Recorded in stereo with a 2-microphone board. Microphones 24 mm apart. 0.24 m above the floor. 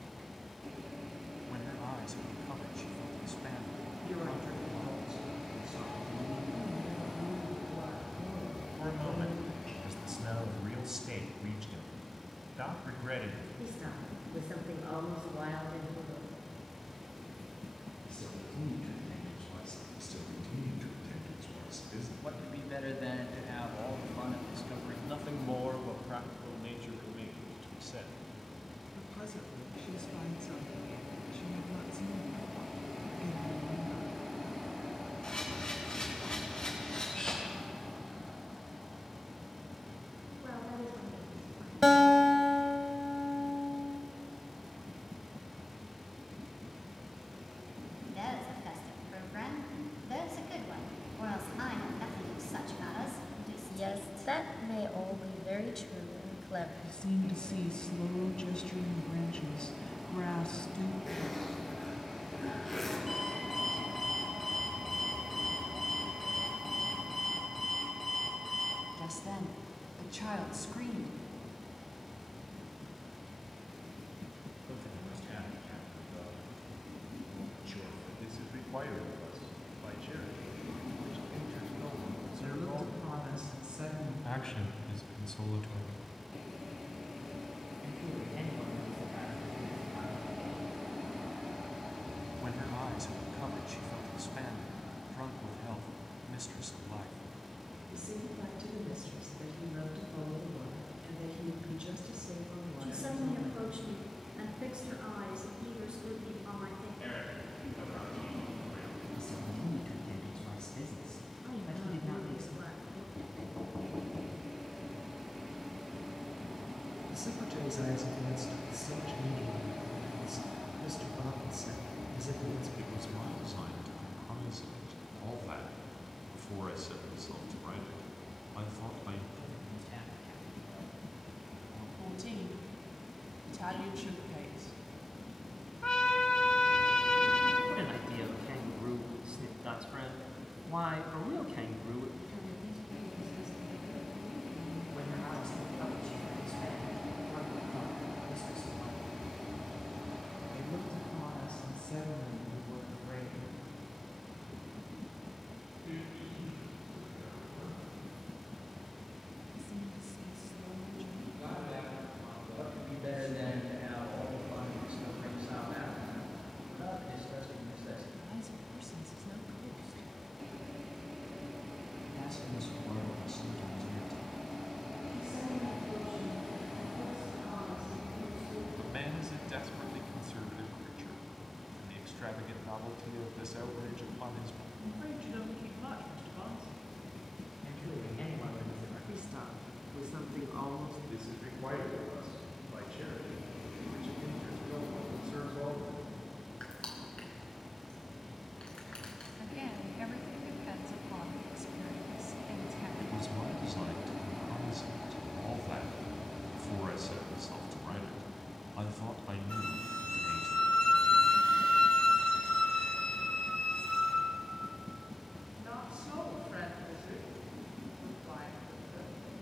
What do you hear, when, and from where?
1.5 s a man speaking: 20° left (ahead or behind), 1.2 m
4.0 s a man speaking: 35° right (ahead or behind), 3.5 m
6.5 s a woman speaking: 20° left (ahead or behind), 5.5 m
8.8 s a man speaking: 20° right (ahead or behind), 1.4 m
13.6 s a woman speaking: 60° right (ahead or behind), 3 m
18.0 s a man speaking: 45° left (ahead or behind), 4.5 m
19.9 s a man speaking: 5° left (ahead or behind), 3.5 m
22.2 s a man speaking: 15° left (ahead or behind), 1.3 m
25.1 s a man speaking: 10° right (ahead or behind), 1.0 m
28.9 s a woman speaking: 40° left (ahead or behind), 1.8 m
35.2 s a camera shutter: 45° left (ahead or behind), 7.5 m
40.4 s a woman speaking: 50° right (ahead or behind), 2.5 m
41.8 s a guitar: 10° right (ahead or behind), 1.1 m
48.1 s a woman speaking: 10° left (ahead or behind), 1.7 m
53.7 s a woman speaking: 15° left (ahead or behind), 1.0 m
56.8 s a woman speaking: 45° left (ahead or behind), 1.3 m
61.1 s a zipper: 10° left (ahead or behind), 4 m
63.1 s an alarm clock: 5° right (ahead or behind), 4 m
69.0 s a woman speaking: 5° right (ahead or behind), 1.6 m
74.7 s a man speaking: 5° right (ahead or behind), 3 m
78.2 s a man speaking: 30° right (ahead or behind), 1.2 m
82.3 s a woman speaking: 55° right (ahead or behind), 3 m
84.2 s a man speaking: 30° left (ahead or behind), 1.6 m
87.8 s a man speaking: 5° right (ahead or behind), 5 m
92.4 s a man speaking: 10° right (ahead or behind), 1.2 m
97.9 s a woman speaking: 50° right (ahead or behind), 3 m
102.8 s a woman speaking: 55° right (ahead or behind), 3 m
107.0 s a man speaking: 65° left (ahead or behind), 6 m
109.2 s a man speaking: 50° left (ahead or behind), 1.6 m
111.4 s a woman speaking: 25° right (ahead or behind), 2.5 m
113.2 s knocking: 25° left (ahead or behind), 1.6 m
117.1 s a man speaking: 15° right (ahead or behind), 3 m
122.8 s a man speaking: 15° right (ahead or behind), 1.9 m
129.4 s a man speaking: 10° left (ahead or behind), 2 m
132.0 s a woman speaking: 15° right (ahead or behind), 1.5 m
135.8 s a trumpet: 45° left (ahead or behind), 1.0 m
137.7 s a man speaking: 50° right (ahead or behind), 1.4 m
142.2 s a woman speaking: 30° right (ahead or behind), 3.5 m
144.9 s a man speaking: 40° left (ahead or behind), 7.5 m
150.4 s a woman speaking: 75° left (ahead or behind), 5 m
155.8 s a man speaking: 75° right (ahead or behind), 6.5 m
159.5 s a woman speaking: 5° left (ahead or behind), 1.5 m
161.2 s a man speaking: 75° right (ahead or behind), 7.5 m
162.6 s a man speaking: 70° right (ahead or behind), 4.5 m
168.2 s a woman speaking: 10° right (ahead or behind), 1.0 m
172.2 s a man speaking: 20° left (ahead or behind), 1.7 m
175.1 s a woman speaking: 60° right (ahead or behind), 5.5 m
178.8 s a man speaking: 30° right (ahead or behind), 1.2 m
184.8 s a woman speaking: 50° right (ahead or behind), 2.5 m
187.6 s a man speaking: 55° left (ahead or behind), 6.5 m
189.1 s a woman speaking: 55° right (ahead or behind), 1.6 m
191.1 s a man speaking: 40° right (ahead or behind), 4 m
196.6 s crushing: 50° left (ahead or behind), 3.5 m
199.4 s a woman speaking: 20° right (ahead or behind), 1.2 m
203.0 s a man speaking: 10° right (ahead or behind), 1.7 m
209.5 s a flute: 60° left (ahead or behind), 3 m
215.6 s a woman speaking: 65° right (ahead or behind), 3.5 m